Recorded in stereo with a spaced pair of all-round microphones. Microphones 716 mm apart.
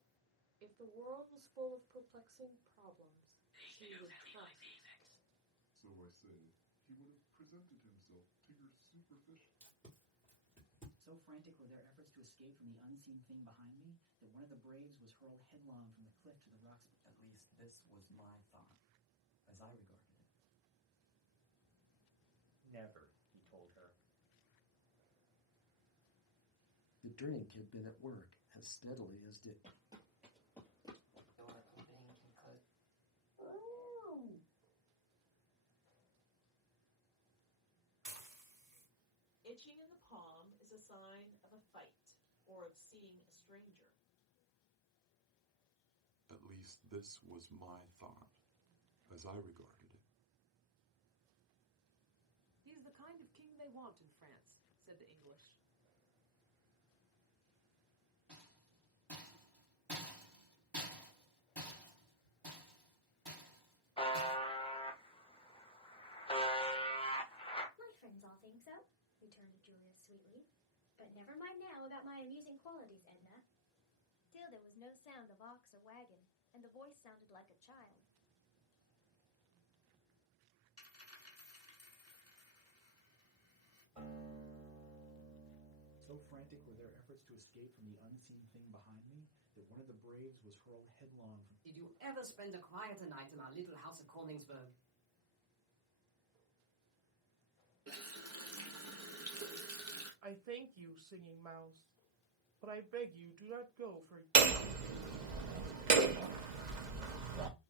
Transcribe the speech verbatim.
If the world was full of perplexing problems, she would trust. So I say, he would have presented himself to your superficial. So frantic were their efforts to escape from the unseen thing behind me that one of the Braves was hurled headlong from the cliff to the rocks. At least this was my thought, as I regarded it. Never, he told her. The drink had been at work as steadily as did... Door opening and close. Oh! Itching in the palm is a sign of a fight or of seeing a stranger. At least this was my thought, as I regarded it. He's the kind of king they want in France, said the English. My friends all think so, returned Julia sweetly. But never mind now about my amusing qualities, Edna. Still there was no sound of ox or wagon, and the voice sounded like a child. So frantic were their efforts to escape from the unseen thing behind me that one of the Braves was hurled headlong from... Did you ever spend a quieter night in our little house of Coningsburg? I thank you, Singing Mouse, but I beg you, do not go for...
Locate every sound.
0.6 s a woman speaking: 85° right, 1.0 m
3.5 s whispering: 80° left, 1.9 m
5.8 s a man speaking: 30° left (ahead or behind), 2.5 m
9.6 s tape being pulled: 10° left (ahead or behind), 2.0 m
11.0 s a man speaking: 70° right (ahead or behind), 2 m
17.0 s a man speaking: 50° left (ahead or behind), 2.5 m
22.6 s a man speaking: 45° right (ahead or behind), 0.9 m
27.0 s a man speaking: 35° left (ahead or behind), 0.7 m
29.6 s footsteps: 10° right (ahead or behind), 1.9 m; by 32.4 s 20° left (ahead or behind), 2.5 m
31.4 s a microwave: 35° left (ahead or behind), 3 m
33.4 s a cat meowing: 65° left (ahead or behind), 1.9 m
38.0 s dishes clattering: 55° right (ahead or behind), 2.5 m
39.4 s a woman speaking: 75° left (ahead or behind), 1.6 m
46.3 s a man speaking: 30° right (ahead or behind), 0.5 m
52.6 s a woman speaking: 30° right (ahead or behind), 0.7 m
58.3 s a rattle: 35° right (ahead or behind), 2 m
64.0 s a buzzer: 10° left (ahead or behind), 0.6 m
67.8 s a woman speaking: 70° left (ahead or behind), 1.5 m
74.3 s a woman speaking: 60° left (ahead or behind), 0.7 m
80.8 s a dropped coin: 20° left (ahead or behind), 1.0 m
84.0 s a guitar: 50° right (ahead or behind), 2.5 m
86.0 s a man speaking: 30° right (ahead or behind), 0.9 m
91.7 s a man speaking: 75° right (ahead or behind), 1.5 m
97.9 s a running tap: 20° right (ahead or behind), 0.8 m
100.2 s a woman speaking: 55° right (ahead or behind), 0.9 m
104.3 s hammering: 75° right (ahead or behind), 0.9 m